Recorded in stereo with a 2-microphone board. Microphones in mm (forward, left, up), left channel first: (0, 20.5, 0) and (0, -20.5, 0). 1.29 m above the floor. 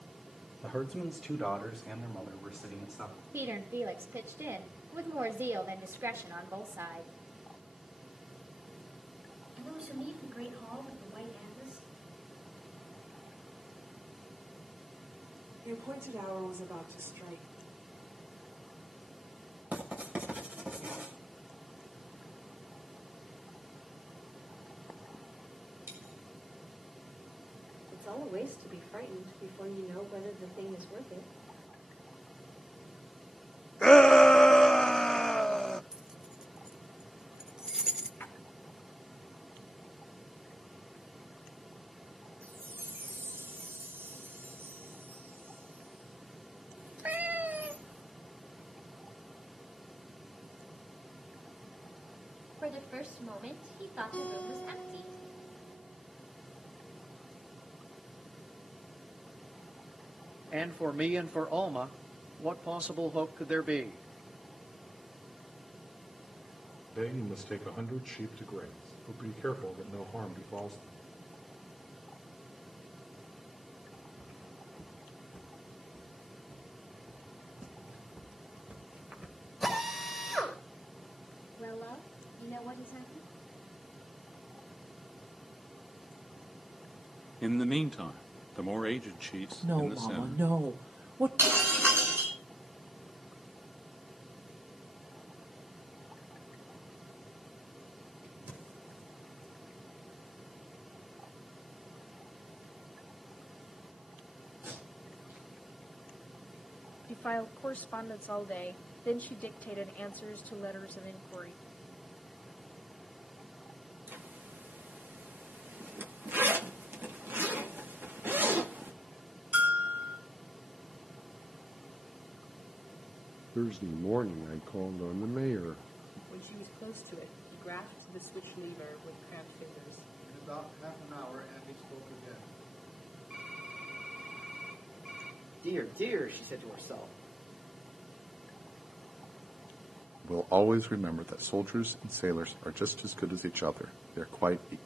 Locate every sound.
0.6 s a man speaking: 10° right (ahead or behind), 2 m; by 3.1 s 25° right (ahead or behind), 5 m
3.3 s a woman speaking: 80° right, 2 m
9.6 s a man speaking: 25° right (ahead or behind), 8 m
15.6 s a woman speaking: 85° right, 4 m
19.7 s writing: 45° right (ahead or behind), 6 m
25.9 s a dropped coin: 65° right (ahead or behind), 7 m
27.9 s a woman speaking: 35° right (ahead or behind), 3.5 m
33.8 s a shout: 20° left (ahead or behind), 0.6 m
35.9 s keys jangling: 15° right (ahead or behind), 0.7 m
38.2 s a splash: 55° left (ahead or behind), 1.5 m
42.4 s a chime: 70° right (ahead or behind), 4.5 m
46.8 s a cat meowing: 40° right (ahead or behind), 0.9 m
52.6 s a woman speaking: 30° right (ahead or behind), 3.5 m
54.1 s a guitar: 25° left (ahead or behind), 1.9 m
60.5 s a man speaking: 25° right (ahead or behind), 0.8 m
66.9 s a man speaking: 10° left (ahead or behind), 1.9 m
73.8 s footsteps: 35° right (ahead or behind), 6.5 m
79.6 s a drill: 10° right (ahead or behind), 4.5 m
81.6 s a woman speaking: 55° left (ahead or behind), 1.5 m
87.4 s a man speaking: 10° left (ahead or behind), 0.7 m
89.6 s a woman speaking: 55° right (ahead or behind), 1.2 m
91.4 s breaking glass: 85° right, 10 m
98.2 s a crack: 50° right (ahead or behind), 5.5 m
104.6 s tape being pulled: 60° right (ahead or behind), 8.5 m
107.1 s a woman speaking: 35° left (ahead or behind), 0.8 m
114.1 s a zipper: 55° right (ahead or behind), 1.2 m
119.5 s a bell: 45° right (ahead or behind), 6.5 m
123.5 s a man speaking: 5° right (ahead or behind), 0.5 m
126.3 s a woman speaking: 70° left (ahead or behind), 2.5 m
130.2 s a man speaking: 30° right (ahead or behind), 5.5 m
133.3 s typing on a keyboard: 20° right (ahead or behind), 3.5 m
135.6 s a man speaking: 55° right (ahead or behind), 3 m
140.2 s a man speaking: 60° right (ahead or behind), 0.6 m